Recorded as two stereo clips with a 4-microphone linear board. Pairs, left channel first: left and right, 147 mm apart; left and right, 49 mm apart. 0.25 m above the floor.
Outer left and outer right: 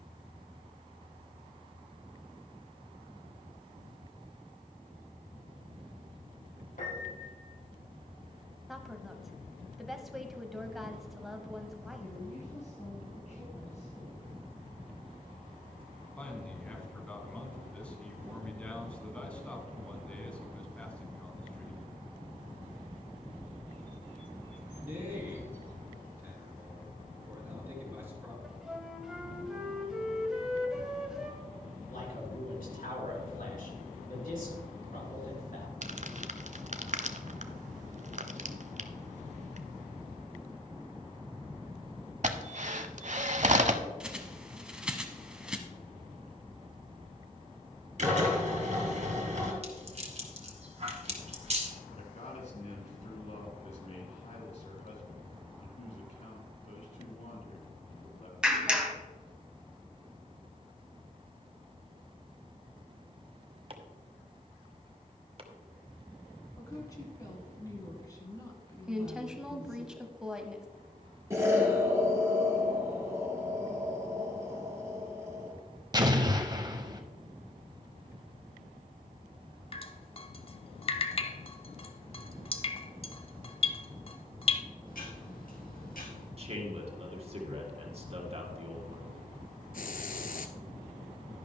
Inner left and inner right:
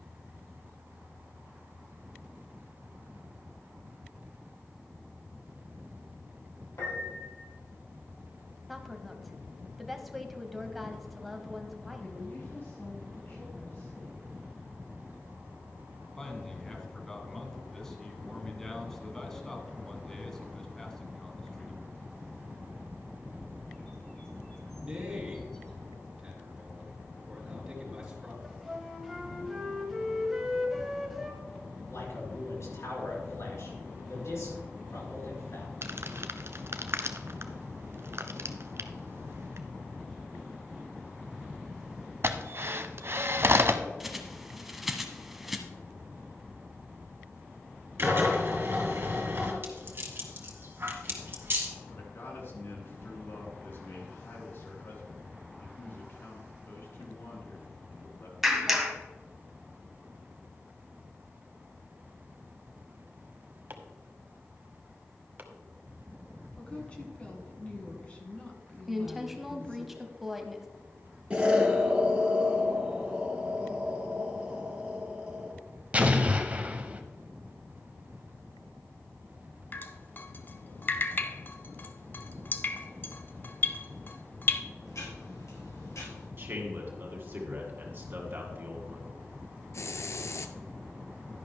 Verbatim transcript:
Supper note. The best way to adore God is to love one's wife. Finally, after about a month of this, he wore me down so that I stopped him one day as he was passing me on the street. Nay, for thou take it by surprise. Like a ruined tower of flesh, the disc crumbled and fell. An intentional breach of politeness. Shane lit another cigarette and stubbed out the old one.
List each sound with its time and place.
6.8 s a piano: 70° left (ahead or behind), 3.5 m
8.7 s a woman speaking: centre (ahead or behind), 1.2 m
12.0 s a woman speaking: 50° left (ahead or behind), 1.8 m
16.2 s a man speaking: 10° left (ahead or behind), 1.7 m
23.1 s a bird: 15° left (ahead or behind), 2.5 m
24.8 s a man speaking: 15° right (ahead or behind), 3.5 m
28.4 s a flute: 5° right (ahead or behind), 1.3 m
31.9 s a man speaking: 70° left (ahead or behind), 4 m
35.8 s crumpling: 55° right (ahead or behind), 0.7 m
42.2 s a drill: 55° right (ahead or behind), 0.7 m
44.0 s a bird: 5° right (ahead or behind), 1.0 m
48.0 s a drill: 50° right (ahead or behind), 2.5 m
49.6 s a rattle: 45° right (ahead or behind), 1.7 m
51.9 s a man speaking: 50° left (ahead or behind), 3 m
58.4 s a clap: 5° right (ahead or behind), 1.7 m
63.7 s chopping: 40° right (ahead or behind), 1.1 m
66.6 s a woman speaking: 25° left (ahead or behind), 1.9 m
68.9 s a woman speaking: 5° right (ahead or behind), 1.1 m
71.3 s an explosion: 20° right (ahead or behind), 2.5 m
75.9 s an explosion: 30° right (ahead or behind), 0.8 m
79.7 s dripping: 40° left (ahead or behind), 0.6 m
84.9 s ticking: 80° left, 3 m
86.4 s a man speaking: 45° right (ahead or behind), 2 m
89.7 s a hiss: 70° left (ahead or behind), 0.7 m